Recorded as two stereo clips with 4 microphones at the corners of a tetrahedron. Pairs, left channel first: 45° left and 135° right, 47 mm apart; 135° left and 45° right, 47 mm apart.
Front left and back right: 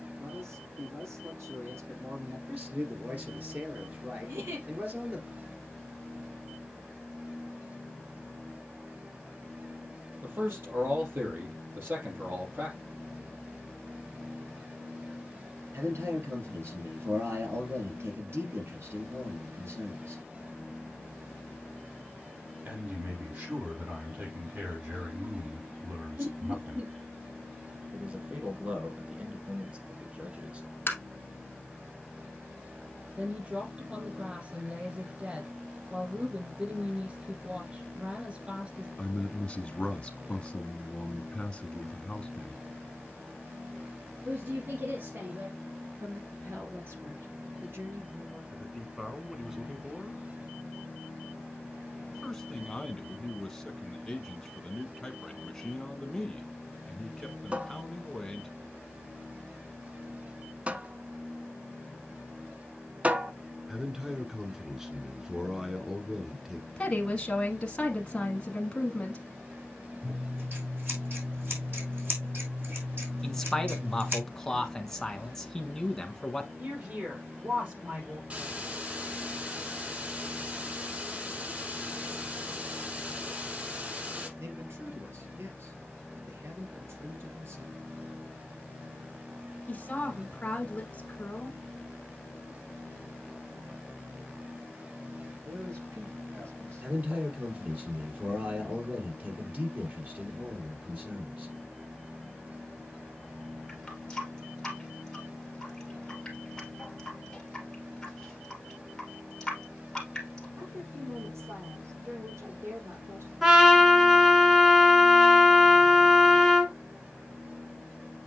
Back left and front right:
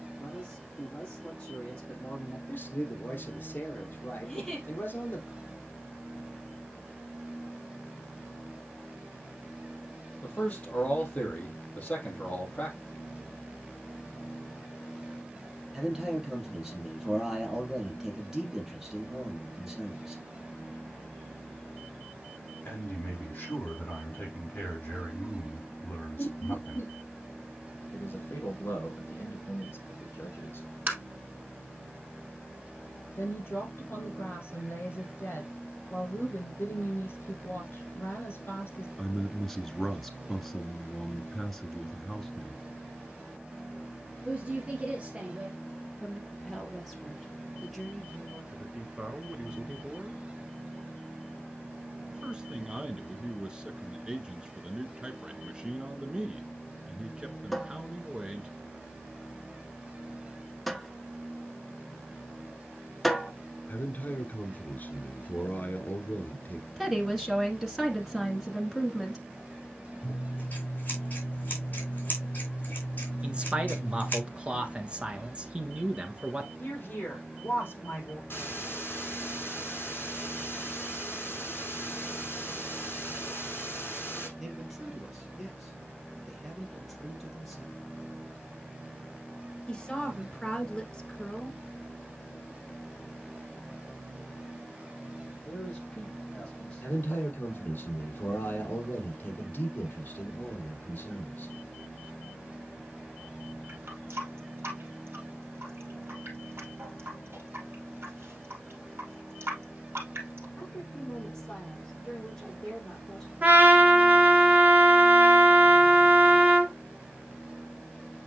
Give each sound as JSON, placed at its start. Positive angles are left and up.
{"t": 0.2, "sound": "a man speaking", "azimuth_deg": -160, "distance_m": 5.5}
{"t": 2.5, "sound": "a man speaking", "azimuth_deg": 175, "distance_m": 2.5}
{"t": 4.2, "sound": "a giggle", "azimuth_deg": -150, "distance_m": 3.5}
{"t": 10.2, "sound": "a man speaking", "azimuth_deg": -170, "distance_m": 3.0}
{"t": 15.7, "sound": "a man speaking", "azimuth_deg": -125, "distance_m": 3.5}
{"t": 22.6, "sound": "a man speaking", "azimuth_deg": -175, "distance_m": 5.5}
{"t": 26.2, "sound": "laughter", "azimuth_deg": 165, "distance_m": 5.0}
{"t": 27.9, "sound": "a man speaking", "azimuth_deg": 165, "distance_m": 4.5}
{"t": 30.9, "sound": "tapping", "azimuth_deg": 0, "distance_m": 1.9}
{"t": 33.2, "sound": "a woman speaking", "azimuth_deg": 160, "distance_m": 4.5}
{"t": 39.0, "sound": "a man speaking", "azimuth_deg": 50, "distance_m": 1.1}
{"t": 44.2, "sound": "a woman speaking", "azimuth_deg": -105, "distance_m": 2.5}
{"t": 46.0, "sound": "a woman speaking", "azimuth_deg": -135, "distance_m": 3.0}
{"t": 48.5, "sound": "a man speaking", "azimuth_deg": -65, "distance_m": 1.2}
{"t": 52.1, "sound": "a man speaking", "azimuth_deg": -20, "distance_m": 1.1}
{"t": 57.5, "sound": "a cupboard door", "azimuth_deg": -140, "distance_m": 0.7}
{"t": 63.7, "sound": "a man speaking", "azimuth_deg": 145, "distance_m": 1.5}
{"t": 66.8, "sound": "a woman speaking", "azimuth_deg": 20, "distance_m": 1.2}
{"t": 70.0, "sound": "scissors", "azimuth_deg": -175, "distance_m": 3.5}
{"t": 73.2, "sound": "a man speaking", "azimuth_deg": -25, "distance_m": 1.1}
{"t": 76.6, "sound": "a woman speaking", "azimuth_deg": 175, "distance_m": 4.0}
{"t": 78.3, "sound": "a hiss", "azimuth_deg": 165, "distance_m": 5.5}
{"t": 84.4, "sound": "a man speaking", "azimuth_deg": -135, "distance_m": 3.5}
{"t": 89.7, "sound": "a woman speaking", "azimuth_deg": 70, "distance_m": 1.4}
{"t": 95.5, "sound": "a man speaking", "azimuth_deg": -155, "distance_m": 3.5}
{"t": 96.8, "sound": "a man speaking", "azimuth_deg": 180, "distance_m": 3.5}
{"t": 103.7, "sound": "a running tap", "azimuth_deg": -35, "distance_m": 2.0}
{"t": 110.6, "sound": "a woman speaking", "azimuth_deg": -155, "distance_m": 5.0}
{"t": 113.4, "sound": "a trumpet", "azimuth_deg": -60, "distance_m": 1.5}